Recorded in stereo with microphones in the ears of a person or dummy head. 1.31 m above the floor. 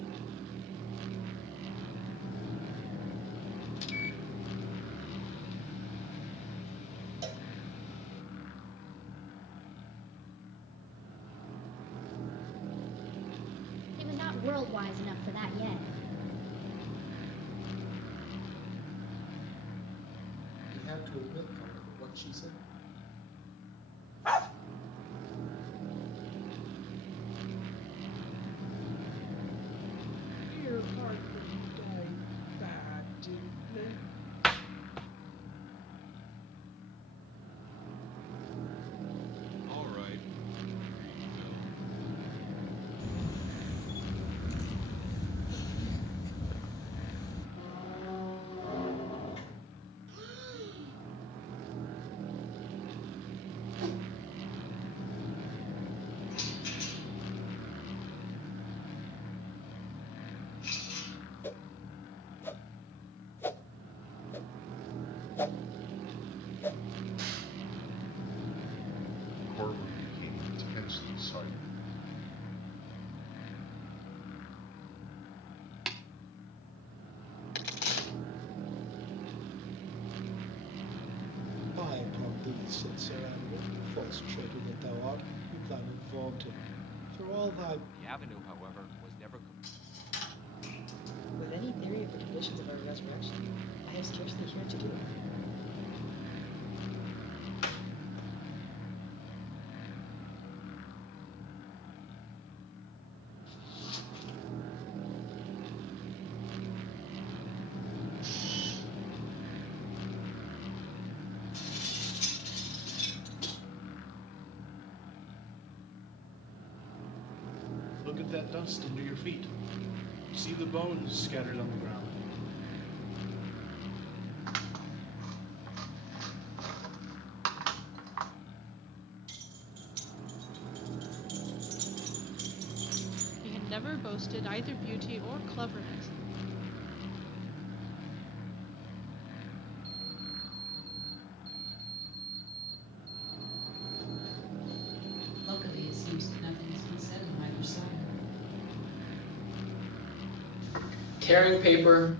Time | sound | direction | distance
3.8 | a microwave | 35° left (ahead or behind) | 0.8 m
7.2 | a cowbell | 20° right (ahead or behind) | 0.6 m
14.0 | a woman speaking | 45° right (ahead or behind) | 1.3 m
20.7 | a man speaking | 20° left (ahead or behind) | 5.5 m
24.2 | a dog barking | 5° left (ahead or behind) | 0.8 m
30.5 | a woman speaking | 45° left (ahead or behind) | 1.9 m
34.4 | a door slam | centre (ahead or behind) | 0.6 m
39.7 | a man speaking | 70° right (ahead or behind) | 1.4 m
43.0 | a camera shutter | 20° left (ahead or behind) | 0.8 m
47.6 | a squeak | 30° left (ahead or behind) | 2.0 m
50.1 | breathing | 55° right (ahead or behind) | 0.8 m
53.8 | a whoosh | 50° right (ahead or behind) | 1.7 m
56.3 | a rattle | 65° left (ahead or behind) | 6.5 m
61.4 | a whoosh | 15° left (ahead or behind) | 0.6 m
67.2 | a gunshot | 50° right (ahead or behind) | 1.1 m
69.4 | a man speaking | 25° left (ahead or behind) | 1.7 m
75.9 | tapping | 5° right (ahead or behind) | 1.9 m
77.5 | a crack | 65° left (ahead or behind) | 3 m
81.8 | a man speaking | 35° right (ahead or behind) | 1.9 m
87.9 | a man speaking | centre (ahead or behind) | 0.8 m
89.6 | a dropped coin | 70° left (ahead or behind) | 3.5 m
91.4 | a man speaking | 30° left (ahead or behind) | 2 m
97.6 | a door slam | 55° left (ahead or behind) | 2 m
103.5 | a zipper | 30° left (ahead or behind) | 2.5 m
108.2 | a camera shutter | 80° right | 1.4 m
111.5 | dishes clattering | 40° left (ahead or behind) | 9.5 m
118.0 | a man speaking | 10° right (ahead or behind) | 2.5 m
124.5 | scissors | 70° right (ahead or behind) | 1.1 m
129.3 | keys jangling | 25° right (ahead or behind) | 4.5 m
133.4 | a woman speaking | 5° left (ahead or behind) | 0.7 m
139.8 | an alarm clock | 20° right (ahead or behind) | 9 m
145.4 | a woman speaking | 20° right (ahead or behind) | 9 m
150.6 | tearing paper | 65° left (ahead or behind) | 6.5 m